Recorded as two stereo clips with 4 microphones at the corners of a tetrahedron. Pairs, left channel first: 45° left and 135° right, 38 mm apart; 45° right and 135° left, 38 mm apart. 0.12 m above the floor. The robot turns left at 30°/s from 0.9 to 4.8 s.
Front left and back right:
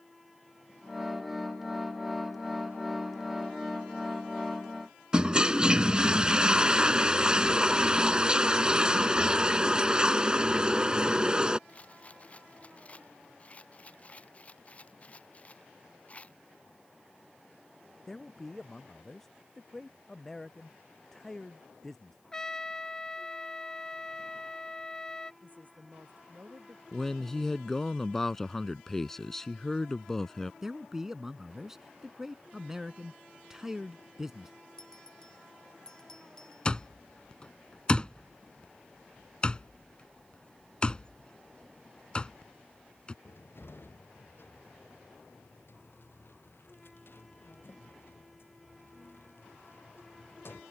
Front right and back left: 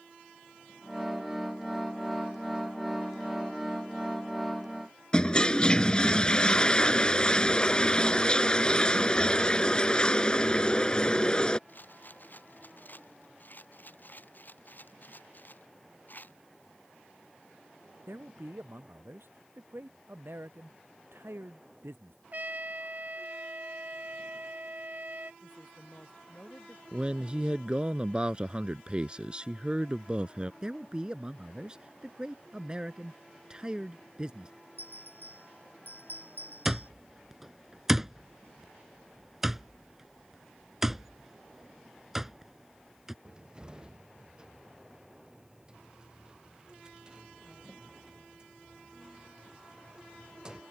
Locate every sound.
5.1 s a toilet flushing: 90° right
11.7 s a rattle: 10° right
18.1 s a man speaking: 130° left
22.3 s a trumpet: 115° left
25.4 s a woman speaking: 90° right
26.9 s a man speaking: 115° left
30.6 s a man speaking: 165° left
34.8 s a bell: 25° right
36.6 s an alarm clock: 65° left
43.2 s a cupboard door: 65° left